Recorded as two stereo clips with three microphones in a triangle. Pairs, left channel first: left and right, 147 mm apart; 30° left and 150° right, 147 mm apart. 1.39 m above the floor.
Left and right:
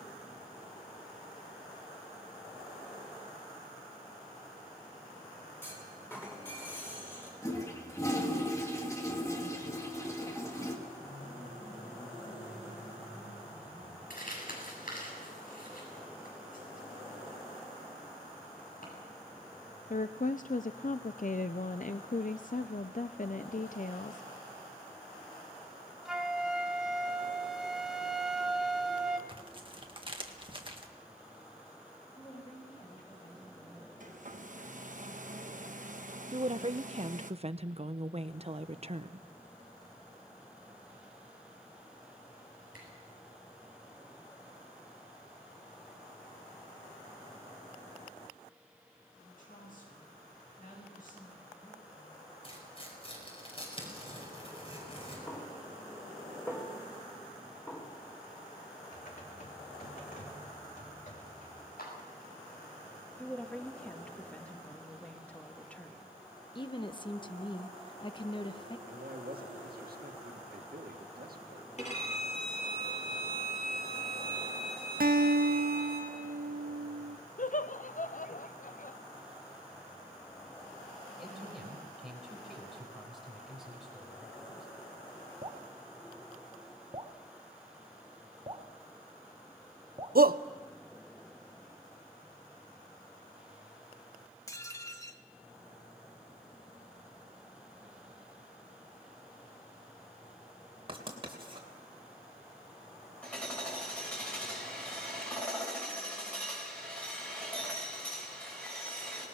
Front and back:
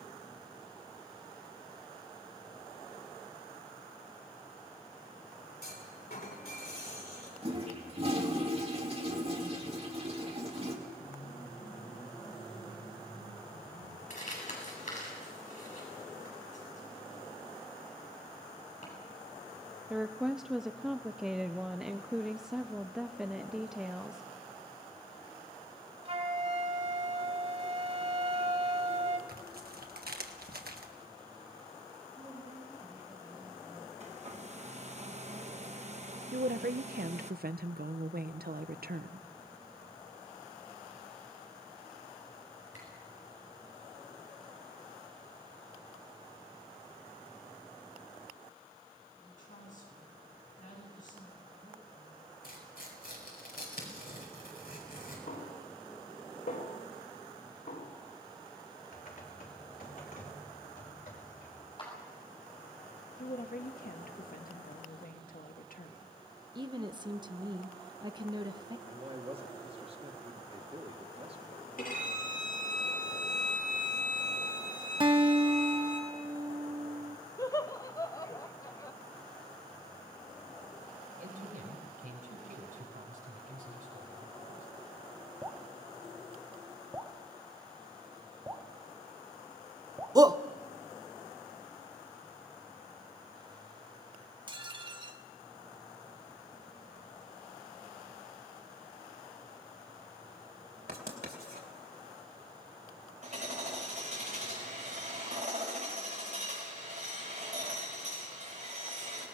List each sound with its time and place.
5.6 s a clunk: 15° left, 5 m
7.4 s a toilet flushing: 160° left, 2.5 m
10.8 s a piano: 35° left, 7.5 m
14.1 s crumpling: 65° left, 7 m
19.9 s a woman speaking: 125° left, 0.5 m
26.1 s a flute: 175° right, 1.7 m
29.3 s tearing paper: 145° right, 1.6 m
32.1 s a woman speaking: 145° left, 7 m
34.0 s a hair dryer: 115° right, 0.9 m
36.3 s a woman speaking: 140° right, 0.8 m
42.7 s a camera shutter: 65° left, 9 m
49.1 s a woman speaking: 65° left, 8 m
52.4 s tearing paper: 40° left, 5.5 m
55.3 s a snare drum: 20° left, 4 m
58.9 s typing on a keyboard: 55° left, 3 m
61.8 s a clap: 85° left, 7 m
63.2 s a woman speaking: 10° left, 1.4 m
66.5 s a woman speaking: 150° left, 1.0 m
68.9 s a man speaking: 100° right, 1.9 m
71.8 s a violin: 50° left, 5 m
75.0 s a guitar: 95° right, 1.1 m
77.4 s laughter: 95° left, 0.7 m
81.2 s a man speaking: 175° right, 5.5 m
85.4 s dripping: 80° right, 1.1 m
90.2 s a shout: 85° right, 0.7 m
94.5 s dishes clattering: 155° left, 1.2 m
100.9 s writing: 145° right, 3 m
103.2 s hammering: 170° left, 7 m